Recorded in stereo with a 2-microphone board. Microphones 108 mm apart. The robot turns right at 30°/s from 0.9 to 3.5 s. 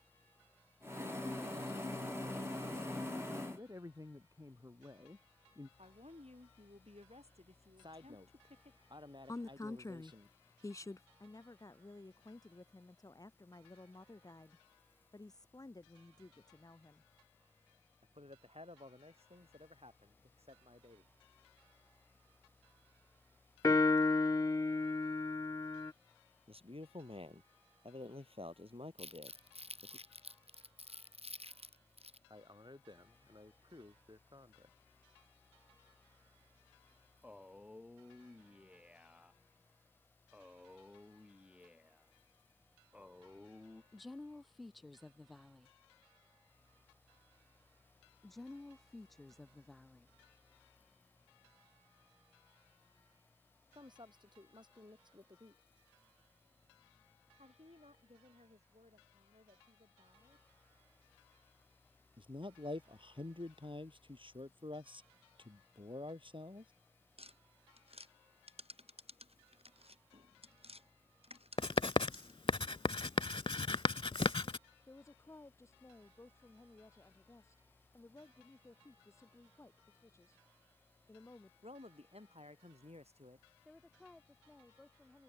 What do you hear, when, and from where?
3.4 s a man speaking: 30° right (ahead or behind)
5.8 s a woman speaking: 75° right (ahead or behind)
7.8 s a man speaking: 45° right (ahead or behind)
9.3 s a woman speaking: 30° left (ahead or behind)
11.2 s a woman speaking: 35° left (ahead or behind)
18.0 s a man speaking: 70° right (ahead or behind)
23.6 s a piano: 35° left (ahead or behind)
26.5 s a man speaking: 60° right (ahead or behind)
29.0 s crumpling: 65° right (ahead or behind)
32.3 s a man speaking: 45° right (ahead or behind)
37.2 s a man speaking: 10° right (ahead or behind)
43.9 s a woman speaking: centre (ahead or behind)
48.2 s a woman speaking: centre (ahead or behind)
53.8 s a woman speaking: 45° right (ahead or behind)
57.4 s a woman speaking: 85° right
62.2 s a man speaking: 55° right (ahead or behind)
67.2 s tapping: 65° right (ahead or behind)
71.6 s writing: 55° left (ahead or behind)
74.9 s a woman speaking: 25° left (ahead or behind)
81.6 s a man speaking: 75° right (ahead or behind)
83.7 s a woman speaking: centre (ahead or behind)